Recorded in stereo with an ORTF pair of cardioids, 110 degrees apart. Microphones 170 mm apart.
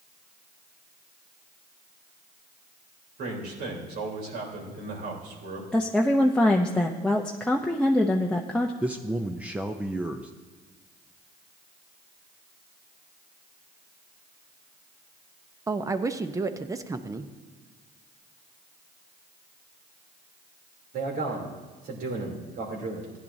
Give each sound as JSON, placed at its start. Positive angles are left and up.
{"t": 3.2, "sound": "a man speaking", "azimuth_deg": -65, "distance_m": 3.5}
{"t": 5.7, "sound": "a woman speaking", "azimuth_deg": 5, "distance_m": 0.7}
{"t": 8.8, "sound": "a man speaking", "azimuth_deg": -5, "distance_m": 0.6}
{"t": 15.7, "sound": "a man speaking", "azimuth_deg": -20, "distance_m": 0.8}
{"t": 20.9, "sound": "a man speaking", "azimuth_deg": -65, "distance_m": 3.0}